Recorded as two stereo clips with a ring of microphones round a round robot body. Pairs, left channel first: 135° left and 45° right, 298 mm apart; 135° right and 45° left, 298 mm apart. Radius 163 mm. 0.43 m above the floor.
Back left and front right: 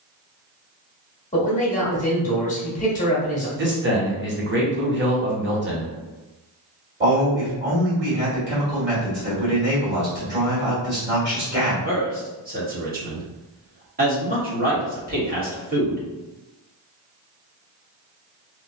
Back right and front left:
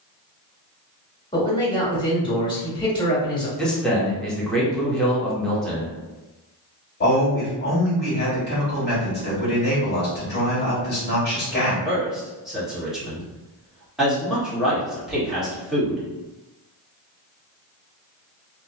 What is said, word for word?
But when they got within doors, he picked her up in his. This, then, is the Great Blue Hill of Milton. Oh, if only we had the chemical methods that would enable us to drive out this noxious gas. "Ernest," said Sir Richmond, "as much right as the pig has to food."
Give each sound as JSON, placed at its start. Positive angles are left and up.
{"t": 1.3, "sound": "a man speaking", "azimuth_deg": 165, "distance_m": 1.4}
{"t": 3.6, "sound": "a man speaking", "azimuth_deg": -50, "distance_m": 1.0}
{"t": 7.0, "sound": "a man speaking", "azimuth_deg": -85, "distance_m": 1.8}
{"t": 11.8, "sound": "a man speaking", "azimuth_deg": -40, "distance_m": 1.4}